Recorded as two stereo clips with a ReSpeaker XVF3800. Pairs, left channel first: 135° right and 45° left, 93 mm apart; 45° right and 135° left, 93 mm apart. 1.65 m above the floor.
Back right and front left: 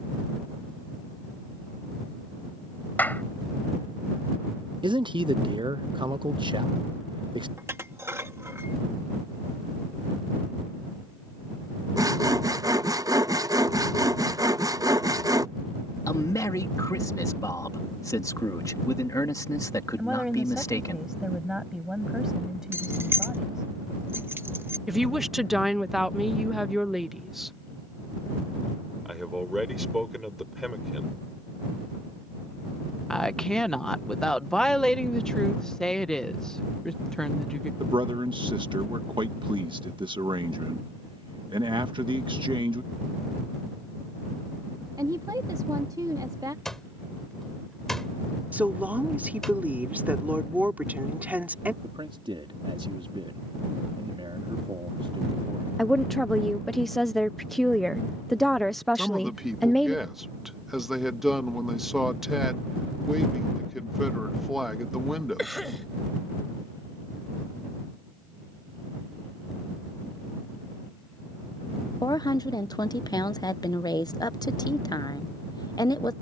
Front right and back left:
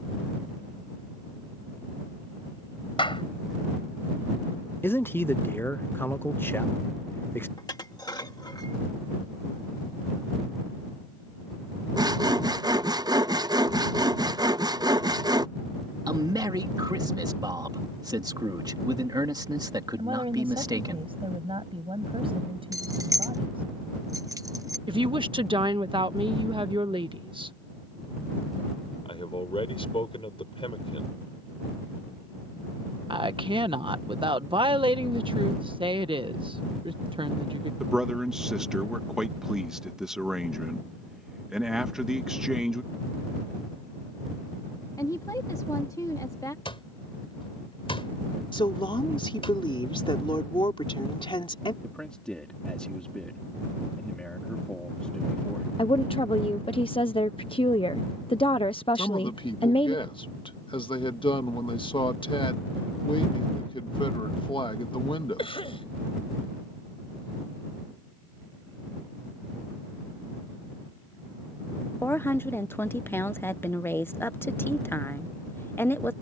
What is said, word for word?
Isn't he the dear, comical chap? Ex A Merry Christmas, Bob, said Scrooge, with an earnestness that could not be mistaken. Case, there would not be one person in T V C's bodies. If you wish to dine without me, you have your ladies. I have already spoken of the pemmican. I cannot, without violating the truth, say it is, returned the Duke. The brother and sister were quite pleased at this arrangement, and after the exchange... And he played this one tune as fast... So long as he believes that Lord Warburton intends... And the prince did as he was bid, and the mariner fall stood before him. I wouldn't trouble you, but he says they're peculiar, the daughter especially. Some of the people and maybe... gasped, as they had done when they saw Tad waving the Confederate flag at the window. four hundred twenty pounds had been raised up to tea time, and it was...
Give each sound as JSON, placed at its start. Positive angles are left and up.
{"t": 3.0, "sound": "a clap", "azimuth_deg": -65}
{"t": 4.8, "sound": "a man speaking", "azimuth_deg": 20}
{"t": 7.6, "sound": "dishes clattering", "azimuth_deg": -10}
{"t": 12.0, "sound": "sawing", "azimuth_deg": 95}
{"t": 16.1, "sound": "a man speaking", "azimuth_deg": 175}
{"t": 20.0, "sound": "a woman speaking", "azimuth_deg": 130}
{"t": 22.7, "sound": "keys jangling", "azimuth_deg": 100}
{"t": 24.9, "sound": "a woman speaking", "azimuth_deg": 135}
{"t": 29.1, "sound": "a man speaking", "azimuth_deg": -40}
{"t": 33.1, "sound": "a woman speaking", "azimuth_deg": 145}
{"t": 37.8, "sound": "a man speaking", "azimuth_deg": 50}
{"t": 45.0, "sound": "a woman speaking", "azimuth_deg": 5}
{"t": 46.6, "sound": "an alarm clock", "azimuth_deg": -50}
{"t": 48.5, "sound": "a woman speaking", "azimuth_deg": -25}
{"t": 51.8, "sound": "a man speaking", "azimuth_deg": 35}
{"t": 55.8, "sound": "a woman speaking", "azimuth_deg": -45}
{"t": 59.0, "sound": "a man speaking", "azimuth_deg": -40}
{"t": 65.4, "sound": "a cough", "azimuth_deg": -45}
{"t": 72.0, "sound": "a woman speaking", "azimuth_deg": -105}